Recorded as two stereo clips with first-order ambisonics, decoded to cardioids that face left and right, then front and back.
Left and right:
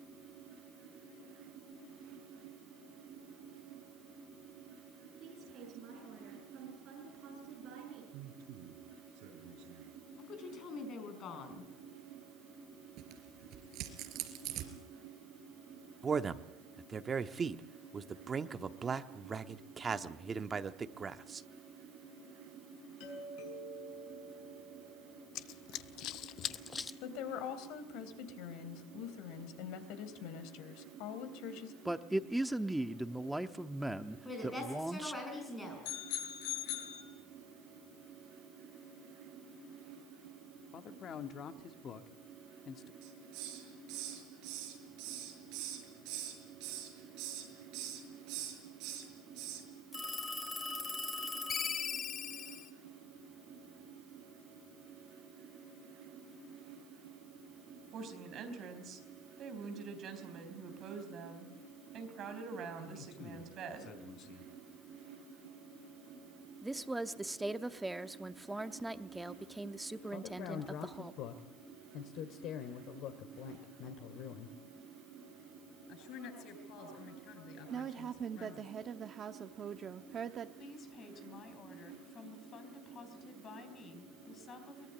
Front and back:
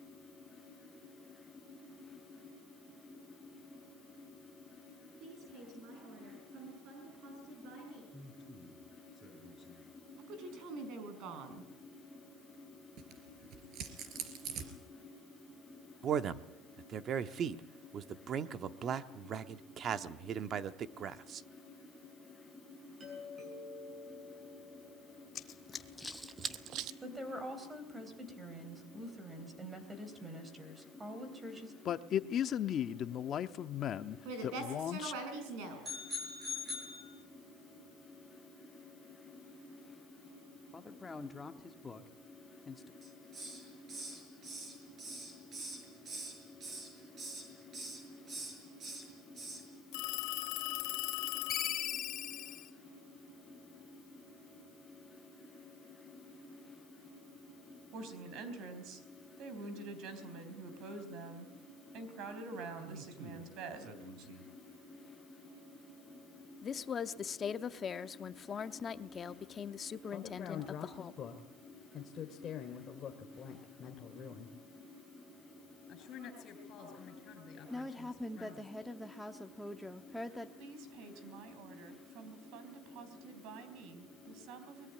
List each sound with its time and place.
5.2 s a woman speaking: 140° right, 5.5 m
8.1 s a man speaking: 105° right, 5 m
10.2 s a woman speaking: 140° left, 4 m
13.0 s tearing paper: 135° right, 3 m
16.0 s a man speaking: 150° right, 0.8 m
23.0 s a doorbell: 110° left, 6.5 m
25.4 s running footsteps: 55° left, 1.2 m; by 26.9 s 170° left, 0.8 m
27.0 s a woman speaking: 105° left, 3.5 m
31.9 s a man speaking: 5° right, 0.7 m
34.2 s a woman speaking: 170° left, 6 m
35.9 s a bicycle bell: 100° left, 6.5 m
40.7 s a man speaking: 70° left, 1.0 m
43.0 s a hiss: 120° right, 7 m
49.9 s a phone ringing: 10° left, 1.8 m
51.5 s a ringtone: 40° left, 1.0 m
57.9 s a woman speaking: 145° right, 4 m
62.9 s a man speaking: 145° left, 5 m
66.6 s a woman speaking: 15° right, 0.7 m
70.1 s a man speaking: 60° left, 1.7 m
75.9 s a woman speaking: 50° left, 8 m
77.7 s a woman speaking: 85° right, 0.7 m
80.6 s a woman speaking: 150° left, 3.5 m